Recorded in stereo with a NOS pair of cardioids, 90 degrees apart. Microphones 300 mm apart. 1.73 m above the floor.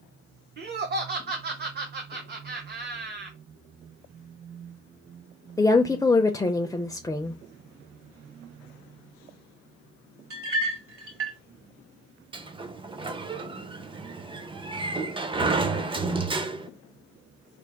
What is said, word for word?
The young people were returning from the spring.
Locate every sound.
0.6 s laughter: 35° right, 0.7 m
5.6 s a woman speaking: 10° left, 0.5 m
10.3 s a clink: 50° right, 2.5 m
12.3 s a sliding door: 15° right, 0.6 m